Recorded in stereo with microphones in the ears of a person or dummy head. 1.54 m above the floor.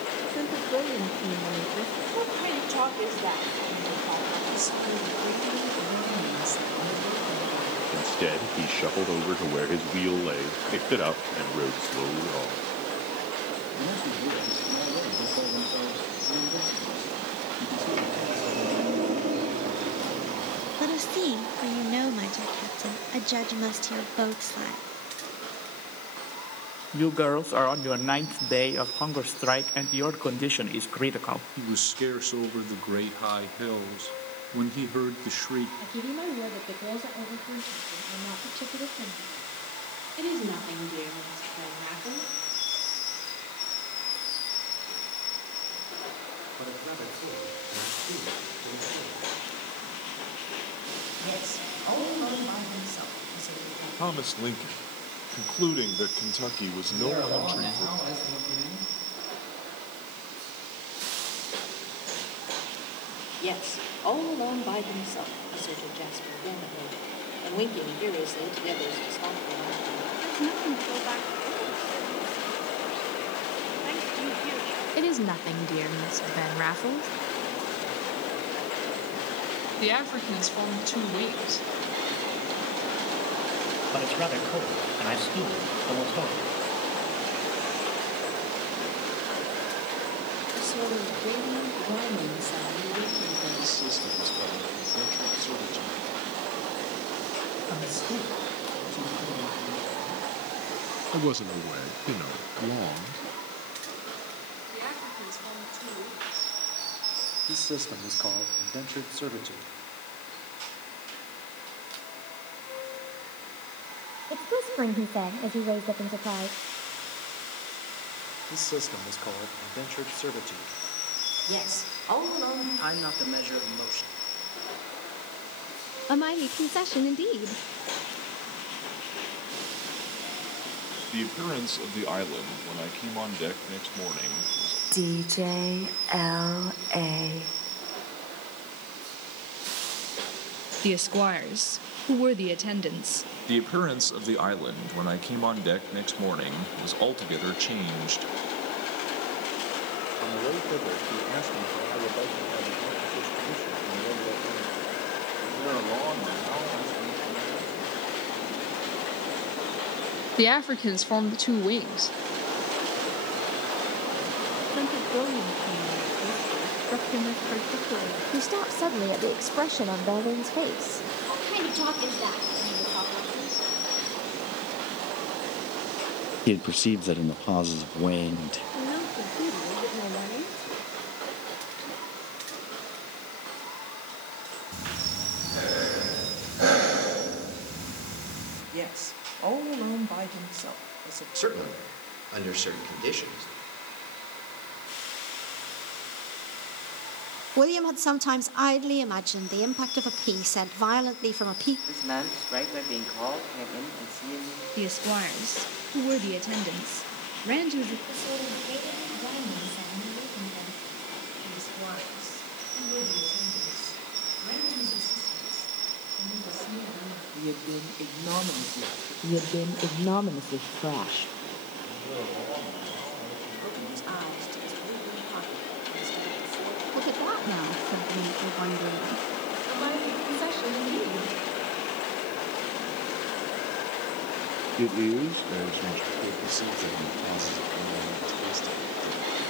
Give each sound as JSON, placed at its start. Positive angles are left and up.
{"t": 0.3, "sound": "a woman speaking", "side_deg": 15, "distance_m": 1.4}
{"t": 2.1, "sound": "a woman speaking", "side_deg": -25, "distance_m": 4.0}
{"t": 4.5, "sound": "a woman speaking", "side_deg": -70, "distance_m": 4.5}
{"t": 7.9, "sound": "a man speaking", "side_deg": 0, "distance_m": 0.8}
{"t": 13.8, "sound": "a man speaking", "side_deg": -60, "distance_m": 2.5}
{"t": 17.8, "sound": "a sliding door", "side_deg": -30, "distance_m": 3.5}
{"t": 20.8, "sound": "a woman speaking", "side_deg": -50, "distance_m": 1.0}
{"t": 26.9, "sound": "a woman speaking", "side_deg": 15, "distance_m": 1.2}
{"t": 31.6, "sound": "a man speaking", "side_deg": -65, "distance_m": 1.6}
{"t": 35.8, "sound": "a woman speaking", "side_deg": -25, "distance_m": 3.5}
{"t": 40.2, "sound": "a woman speaking", "side_deg": -40, "distance_m": 4.5}
{"t": 46.6, "sound": "a man speaking", "side_deg": -65, "distance_m": 5.0}
{"t": 51.2, "sound": "a woman speaking", "side_deg": -65, "distance_m": 9.5}
{"t": 54.0, "sound": "a man speaking", "side_deg": 20, "distance_m": 1.3}
{"t": 56.9, "sound": "a man speaking", "side_deg": -45, "distance_m": 9.0}
{"t": 63.4, "sound": "a woman speaking", "side_deg": 25, "distance_m": 3.5}
{"t": 70.2, "sound": "a woman speaking", "side_deg": 0, "distance_m": 2.5}
{"t": 75.0, "sound": "a woman speaking", "side_deg": 70, "distance_m": 0.8}
{"t": 79.8, "sound": "a woman speaking", "side_deg": 60, "distance_m": 2.0}
{"t": 83.9, "sound": "a man speaking", "side_deg": 0, "distance_m": 7.0}
{"t": 90.5, "sound": "a woman speaking", "side_deg": -25, "distance_m": 5.0}
{"t": 93.6, "sound": "a man speaking", "side_deg": -50, "distance_m": 3.5}
{"t": 97.7, "sound": "a man speaking", "side_deg": -15, "distance_m": 8.0}
{"t": 101.1, "sound": "a man speaking", "side_deg": -70, "distance_m": 0.9}
{"t": 104.7, "sound": "a woman speaking", "side_deg": -50, "distance_m": 4.5}
{"t": 107.5, "sound": "a man speaking", "side_deg": -20, "distance_m": 3.0}
{"t": 114.3, "sound": "a woman speaking", "side_deg": -15, "distance_m": 1.5}
{"t": 118.5, "sound": "a man speaking", "side_deg": 45, "distance_m": 1.8}
{"t": 121.5, "sound": "a woman speaking", "side_deg": -60, "distance_m": 4.5}
{"t": 122.8, "sound": "a man speaking", "side_deg": -75, "distance_m": 3.0}
{"t": 126.1, "sound": "a woman speaking", "side_deg": 65, "distance_m": 0.6}
{"t": 131.1, "sound": "a man speaking", "side_deg": -10, "distance_m": 2.0}
{"t": 134.9, "sound": "a woman speaking", "side_deg": -5, "distance_m": 1.5}
{"t": 140.8, "sound": "a woman speaking", "side_deg": -50, "distance_m": 0.9}
{"t": 143.5, "sound": "a man speaking", "side_deg": -60, "distance_m": 1.3}
{"t": 150.2, "sound": "a man speaking", "side_deg": 40, "distance_m": 1.9}
{"t": 155.4, "sound": "a man speaking", "side_deg": -10, "distance_m": 4.0}
{"t": 160.4, "sound": "a woman speaking", "side_deg": 20, "distance_m": 0.6}
{"t": 164.7, "sound": "a woman speaking", "side_deg": 10, "distance_m": 2.5}
{"t": 168.3, "sound": "a woman speaking", "side_deg": -10, "distance_m": 0.8}
{"t": 171.3, "sound": "a woman speaking", "side_deg": -35, "distance_m": 4.5}
{"t": 176.5, "sound": "a man speaking", "side_deg": 35, "distance_m": 0.6}
{"t": 178.8, "sound": "a woman speaking", "side_deg": 35, "distance_m": 1.3}
{"t": 184.7, "sound": "breathing", "side_deg": -85, "distance_m": 8.0}
{"t": 188.7, "sound": "a woman speaking", "side_deg": -40, "distance_m": 3.0}
{"t": 191.3, "sound": "a man speaking", "side_deg": -80, "distance_m": 5.0}
{"t": 197.6, "sound": "a woman speaking", "side_deg": -85, "distance_m": 0.9}
{"t": 201.9, "sound": "a man speaking", "side_deg": 0, "distance_m": 4.0}
{"t": 204.8, "sound": "a woman speaking", "side_deg": -55, "distance_m": 1.3}
{"t": 208.1, "sound": "a woman speaking", "side_deg": -45, "distance_m": 7.5}
{"t": 211.4, "sound": "a woman speaking", "side_deg": -85, "distance_m": 9.5}
{"t": 217.3, "sound": "a woman speaking", "side_deg": -45, "distance_m": 2.5}
{"t": 219.2, "sound": "a woman speaking", "side_deg": 15, "distance_m": 1.2}
{"t": 221.8, "sound": "a man speaking", "side_deg": -35, "distance_m": 8.0}
{"t": 223.6, "sound": "a woman speaking", "side_deg": -65, "distance_m": 4.0}
{"t": 226.9, "sound": "a woman speaking", "side_deg": -80, "distance_m": 1.1}
{"t": 229.7, "sound": "a woman speaking", "side_deg": -15, "distance_m": 5.5}
{"t": 234.8, "sound": "a man speaking", "side_deg": -10, "distance_m": 0.8}
{"t": 236.2, "sound": "a man speaking", "side_deg": -75, "distance_m": 4.0}